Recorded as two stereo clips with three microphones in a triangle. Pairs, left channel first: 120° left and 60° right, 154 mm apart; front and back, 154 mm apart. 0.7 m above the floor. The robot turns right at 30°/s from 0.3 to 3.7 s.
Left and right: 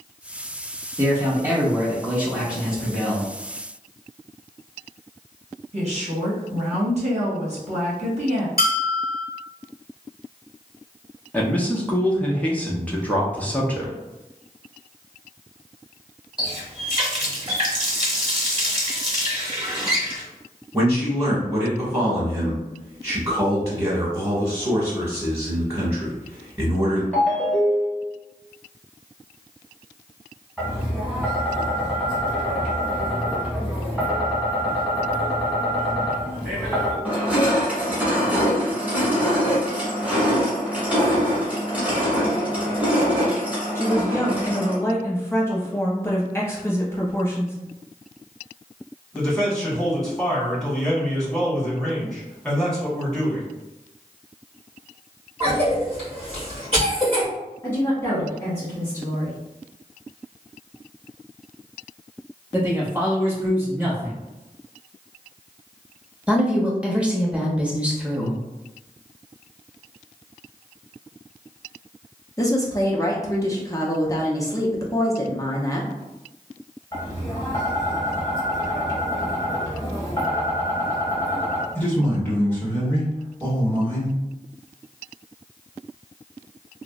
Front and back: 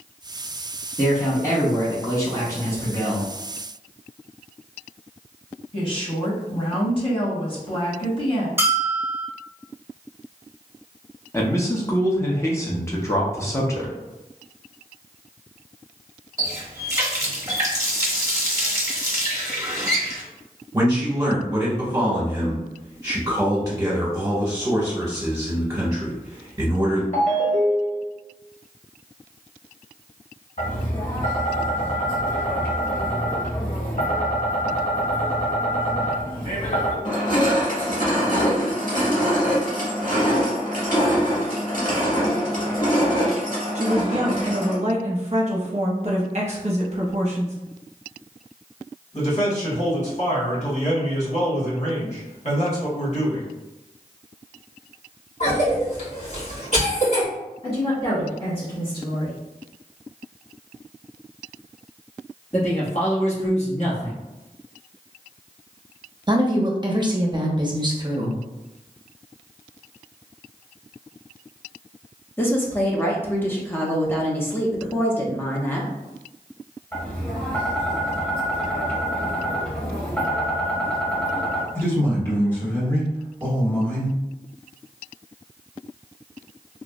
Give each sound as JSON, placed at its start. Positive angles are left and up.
{"t": 1.0, "sound": "a man speaking", "azimuth_deg": -35, "distance_m": 1.0}
{"t": 5.7, "sound": "a woman speaking", "azimuth_deg": -40, "distance_m": 1.3}
{"t": 8.6, "sound": "a bell", "azimuth_deg": 110, "distance_m": 0.8}
{"t": 11.3, "sound": "a man speaking", "azimuth_deg": 50, "distance_m": 0.7}
{"t": 16.4, "sound": "a running tap", "azimuth_deg": -110, "distance_m": 0.8}
{"t": 20.7, "sound": "a man speaking", "azimuth_deg": -125, "distance_m": 1.0}
{"t": 27.1, "sound": "a ringtone", "azimuth_deg": 40, "distance_m": 1.1}
{"t": 30.6, "sound": "tapping", "azimuth_deg": 20, "distance_m": 1.3}
{"t": 37.0, "sound": "crushing", "azimuth_deg": 20, "distance_m": 1.3}
{"t": 43.8, "sound": "a woman speaking", "azimuth_deg": -175, "distance_m": 0.7}
{"t": 49.1, "sound": "a man speaking", "azimuth_deg": 35, "distance_m": 1.6}
{"t": 55.4, "sound": "a cough", "azimuth_deg": -15, "distance_m": 2.0}
{"t": 57.6, "sound": "a woman speaking", "azimuth_deg": 45, "distance_m": 1.3}
{"t": 62.5, "sound": "a man speaking", "azimuth_deg": 15, "distance_m": 1.2}
{"t": 66.3, "sound": "a woman speaking", "azimuth_deg": -140, "distance_m": 0.6}
{"t": 72.4, "sound": "a woman speaking", "azimuth_deg": 65, "distance_m": 0.7}
{"t": 76.9, "sound": "tapping", "azimuth_deg": 75, "distance_m": 1.2}
{"t": 81.8, "sound": "a man speaking", "azimuth_deg": 60, "distance_m": 1.1}